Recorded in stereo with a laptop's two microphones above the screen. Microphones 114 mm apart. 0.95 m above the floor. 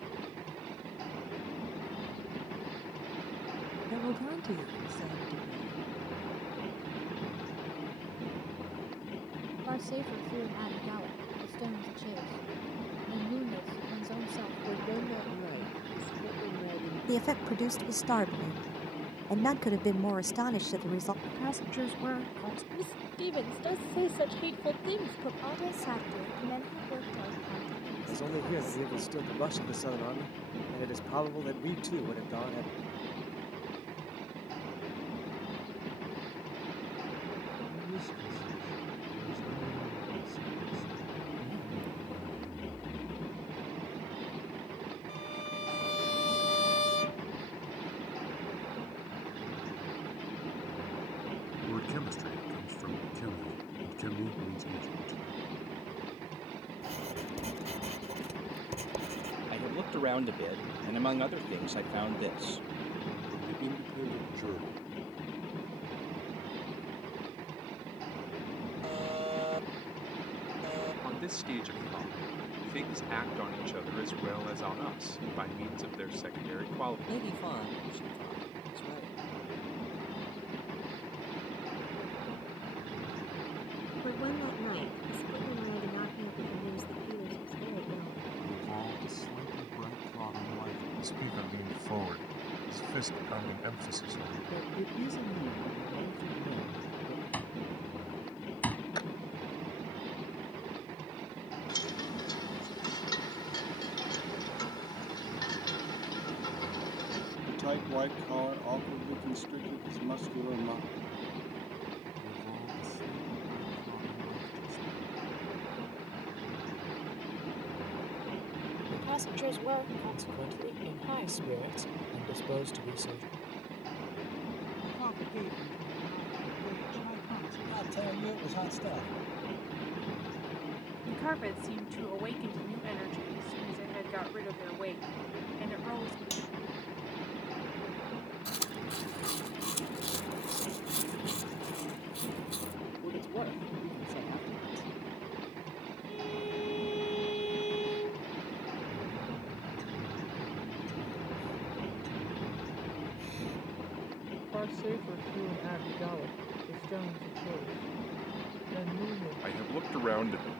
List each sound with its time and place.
3.9 s a woman speaking: 35° right (ahead or behind)
9.7 s a woman speaking: 35° right (ahead or behind)
14.7 s a woman speaking: 45° left (ahead or behind)
17.1 s a woman speaking: 30° left (ahead or behind)
21.2 s a woman speaking: 20° left (ahead or behind)
22.7 s a woman speaking: 45° left (ahead or behind)
25.4 s a woman speaking: 25° left (ahead or behind)
28.0 s a man speaking: 35° left (ahead or behind)
37.7 s a man speaking: centre (ahead or behind)
41.2 s a zipper: 40° right (ahead or behind)
45.1 s a violin: 80° left
51.6 s a man speaking: 25° left (ahead or behind)
56.8 s writing: 75° right (ahead or behind)
59.5 s a man speaking: 60° right (ahead or behind)
63.3 s a man speaking: 40° right (ahead or behind)
68.8 s a buzzer: 60° right (ahead or behind)
71.0 s a man speaking: 10° right (ahead or behind)
77.1 s a man speaking: 45° left (ahead or behind)
84.0 s a woman speaking: 50° left (ahead or behind)
88.4 s a man speaking: 35° left (ahead or behind)
91.0 s a man speaking: 35° right (ahead or behind)
94.5 s a man speaking: 90° left
97.3 s an alarm clock: 15° left (ahead or behind)
99.0 s a clap: 40° left (ahead or behind)
101.7 s a chime: 40° left (ahead or behind)
107.5 s a man speaking: 65° right (ahead or behind)
112.2 s a man speaking: 85° right
118.9 s a woman speaking: 70° right (ahead or behind)
124.8 s a woman speaking: 85° left
127.7 s a man speaking: 70° left (ahead or behind)
131.1 s a woman speaking: centre (ahead or behind)
136.3 s a clap: 65° left (ahead or behind)
138.4 s chewing: 60° left (ahead or behind)
143.0 s a man speaking: 70° left (ahead or behind)
146.1 s a violin: 70° left (ahead or behind)
148.9 s a bird: 70° right (ahead or behind)
154.5 s a woman speaking: centre (ahead or behind)
159.4 s a man speaking: 20° left (ahead or behind)